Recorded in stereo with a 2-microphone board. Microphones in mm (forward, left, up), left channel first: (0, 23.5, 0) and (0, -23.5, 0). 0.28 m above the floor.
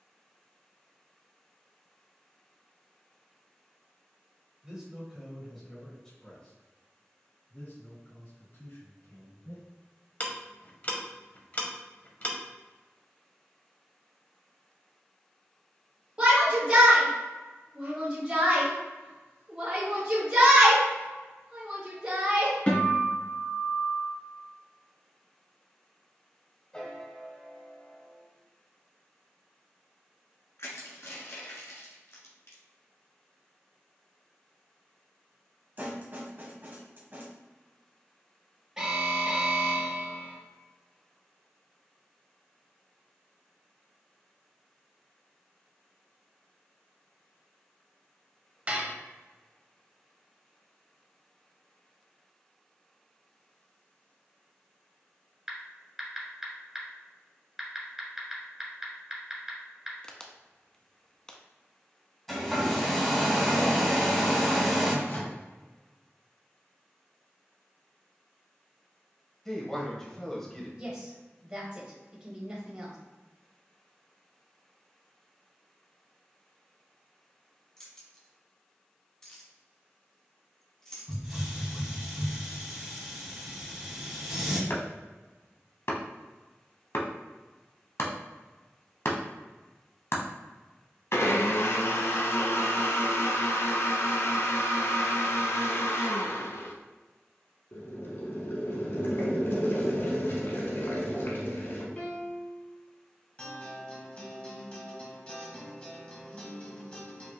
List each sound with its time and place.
4.6 s a man speaking: 20° right (ahead or behind), 1.4 m; by 9.7 s 55° left (ahead or behind), 2.5 m
10.2 s ticking: 35° left (ahead or behind), 0.7 m
16.2 s a shout: 20° right (ahead or behind), 1.4 m
22.7 s a guitar: 25° left (ahead or behind), 1.9 m
26.7 s a piano: 15° left (ahead or behind), 0.7 m
30.6 s crushing: 75° left (ahead or behind), 1.4 m
35.8 s a snare drum: 40° right (ahead or behind), 0.9 m
38.8 s an alarm: 15° right (ahead or behind), 1.7 m
48.7 s dishes clattering: 30° right (ahead or behind), 0.7 m
55.5 s typing on a keyboard: 10° right (ahead or behind), 1.3 m
60.0 s a crack: 15° left (ahead or behind), 0.5 m
62.3 s a hair dryer: 5° left (ahead or behind), 1.4 m
65.0 s a microwave: 40° left (ahead or behind), 1.5 m
69.5 s a woman speaking: 5° left (ahead or behind), 1.0 m
70.8 s a woman speaking: 20° right (ahead or behind), 0.9 m
77.8 s keys jangling: 10° left (ahead or behind), 1.4 m
81.1 s a hiss: 10° right (ahead or behind), 1.5 m
84.7 s chopping: 60° left (ahead or behind), 0.8 m
91.1 s a blender: 70° left (ahead or behind), 0.5 m
97.7 s boiling: 60° left (ahead or behind), 1.0 m
102.0 s a piano: 30° left (ahead or behind), 1.7 m
103.4 s a guitar: 20° left (ahead or behind), 1.5 m